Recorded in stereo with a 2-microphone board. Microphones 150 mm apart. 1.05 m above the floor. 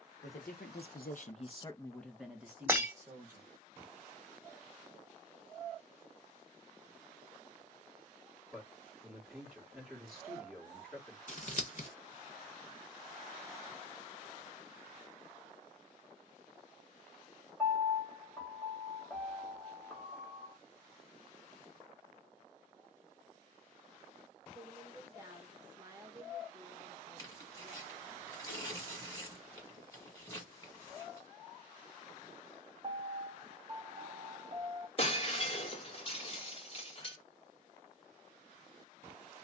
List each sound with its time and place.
0.2 s a man speaking: 75° left (ahead or behind), 1.0 m; by 3.5 s 20° right (ahead or behind), 1.7 m
2.7 s breaking glass: 15° right (ahead or behind), 0.8 m
8.5 s a man speaking: centre (ahead or behind), 1.8 m
11.3 s scissors: 50° left (ahead or behind), 0.7 m
17.6 s a piano: 10° left (ahead or behind), 2 m
24.5 s a woman speaking: 25° right (ahead or behind), 1.0 m
27.2 s tearing paper: 20° left (ahead or behind), 1.6 m
32.8 s a piano: 30° right (ahead or behind), 0.6 m
35.0 s breaking glass: 40° left (ahead or behind), 1.3 m